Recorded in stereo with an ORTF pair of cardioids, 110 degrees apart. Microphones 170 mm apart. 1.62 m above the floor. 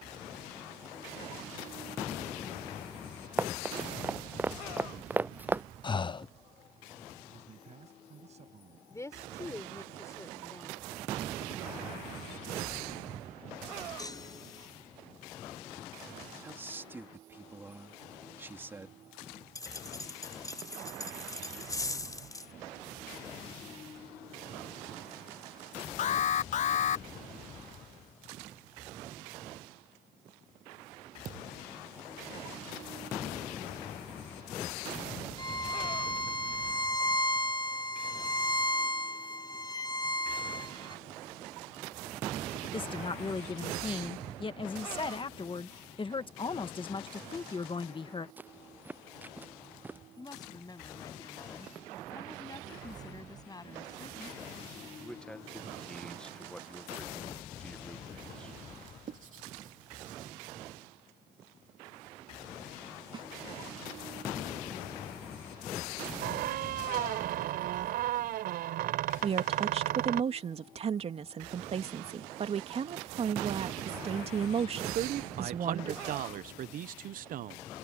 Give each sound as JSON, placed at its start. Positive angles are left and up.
{"t": 3.4, "sound": "running footsteps", "azimuth_deg": -10}
{"t": 5.8, "sound": "breathing", "azimuth_deg": 25}
{"t": 7.3, "sound": "a man speaking", "azimuth_deg": -40}
{"t": 8.9, "sound": "a woman speaking", "azimuth_deg": 15}
{"t": 14.0, "sound": "a chime", "azimuth_deg": 20}
{"t": 16.4, "sound": "a man speaking", "azimuth_deg": -15}
{"t": 19.6, "sound": "a dropped coin", "azimuth_deg": 20}
{"t": 26.0, "sound": "an alarm", "azimuth_deg": 45}
{"t": 31.2, "sound": "a thud", "azimuth_deg": -60}
{"t": 35.4, "sound": "a violin", "azimuth_deg": 25}
{"t": 42.7, "sound": "a woman speaking", "azimuth_deg": 30}
{"t": 48.4, "sound": "footsteps", "azimuth_deg": -10}
{"t": 50.2, "sound": "a woman speaking", "azimuth_deg": 20}
{"t": 55.0, "sound": "a man speaking", "azimuth_deg": 5}
{"t": 59.1, "sound": "writing", "azimuth_deg": -50}
{"t": 63.1, "sound": "a snare drum", "azimuth_deg": -25}
{"t": 66.2, "sound": "a squeak", "azimuth_deg": -70}
{"t": 69.2, "sound": "a woman speaking", "azimuth_deg": -35}
{"t": 75.0, "sound": "a man speaking", "azimuth_deg": -55}